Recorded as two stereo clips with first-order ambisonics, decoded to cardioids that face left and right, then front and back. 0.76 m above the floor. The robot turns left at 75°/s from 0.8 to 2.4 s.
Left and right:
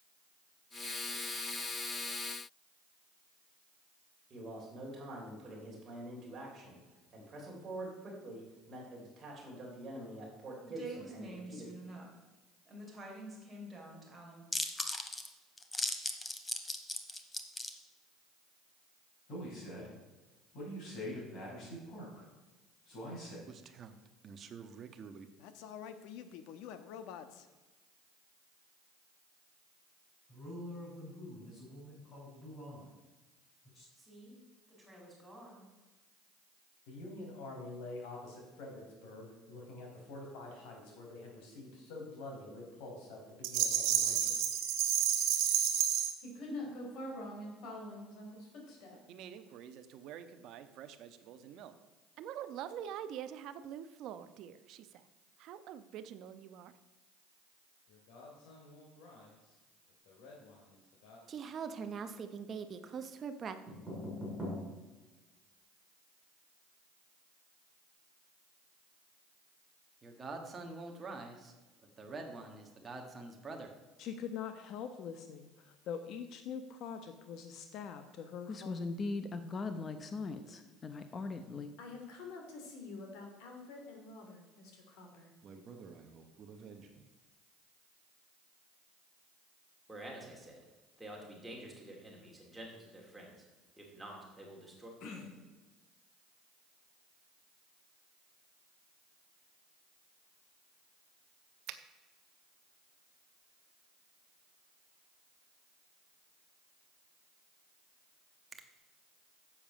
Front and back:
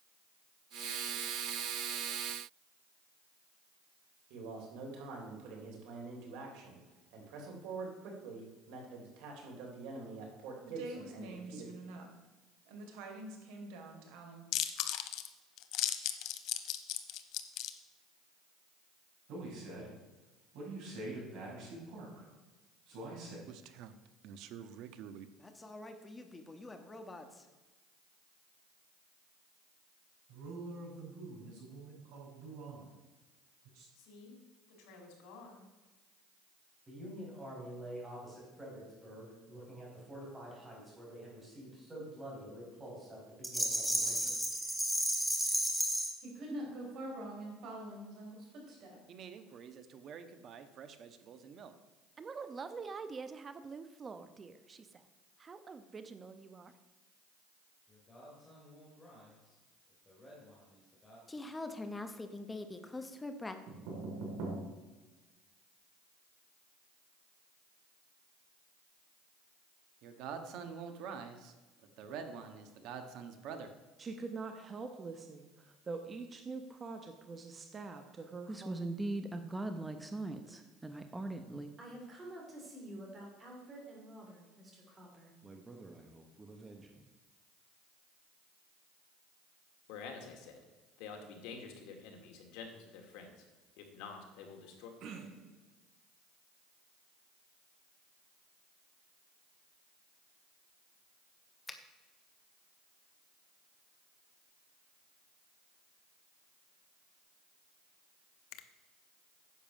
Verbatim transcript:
He lost no time in putting his plan into action, and pressing forward quickly met a detachment of the enemy at Port The day Gibson was and named defeated. soon enough, and the tidings came down to Allen. Billy said, "What do you say to Battersea Park?" So I said, "It was talent and served regularly." That's all right for you people. You have robots. The ruler of the moon is a woman called Luan. Which... See? The trail is gone. The Union army lay opposite Fredericksburg, looking at the fortified heights where they had received so bloody a repulse at the beginning of the winter. He could not go far wrong in following his uncle's footsteps. He made inquiries as to where he could buy fresh vegetables and milk. And what a lovely idea to have a blue floor, dear, she said. How original you are. Your godson won't rise, but the red one is the godson. She held her now sleeping baby close to her breast. Your godson won't rise, but the red one is the godson's brother. She could not help listening, though each new project was a stab to her. This heart. was indeed a godlike science, and I ardently... I have come out to see you about Alfred and Robert, Mister Cropper. My brother, I hope, will avenge me. Whereas, I said, they ought to be dangerous to their enemies and gentle to their friends. If not, they will destroy...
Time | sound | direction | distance
4.3 | a man speaking | 160° right | 3.5 m
10.7 | a woman speaking | 175° right | 3 m
14.5 | chewing | 15° left | 0.8 m
19.3 | a man speaking | 140° left | 5.5 m
23.5 | a man speaking | 150° right | 0.9 m
25.4 | a man speaking | 80° left | 1.0 m
30.3 | a man speaking | 155° left | 6 m
34.0 | a woman speaking | 5° right | 4 m
36.9 | a man speaking | 100° left | 4.5 m
43.4 | a rattle | 95° right | 1.5 m
46.2 | a woman speaking | 135° left | 3.5 m
49.1 | a man speaking | 125° right | 0.9 m
52.2 | a woman speaking | 115° right | 0.6 m
57.9 | a man speaking | 80° left | 2.5 m
61.3 | a woman speaking | 70° right | 0.7 m
63.7 | knocking | 175° left | 5 m
70.0 | a man speaking | 160° right | 1.4 m
74.0 | a woman speaking | 115° left | 0.7 m
78.5 | a woman speaking | 105° left | 0.6 m
81.8 | a woman speaking | 105° left | 3 m
85.4 | a man speaking | 115° right | 0.9 m
89.9 | a man speaking | 5° right | 2.5 m
95.0 | throat clearing | 135° left | 1.8 m
101.7 | a finger snap | 75° right | 0.8 m
108.5 | a finger snap | 10° right | 0.8 m